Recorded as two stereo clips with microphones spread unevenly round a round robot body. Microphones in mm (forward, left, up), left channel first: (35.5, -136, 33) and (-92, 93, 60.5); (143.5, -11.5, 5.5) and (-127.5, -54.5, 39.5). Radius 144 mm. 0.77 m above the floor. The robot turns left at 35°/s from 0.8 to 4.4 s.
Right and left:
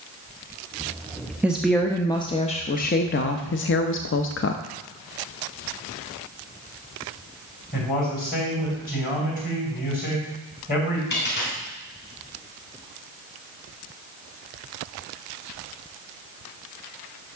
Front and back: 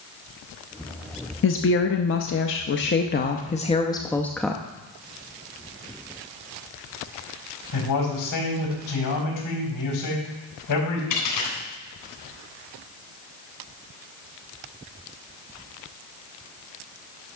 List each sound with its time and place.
1.4 s a woman speaking: 30° left, 0.6 m; by 4.6 s 75° right, 0.6 m
7.7 s a man speaking: straight ahead, 4 m
11.1 s a dropped coin: 5° right, 3 m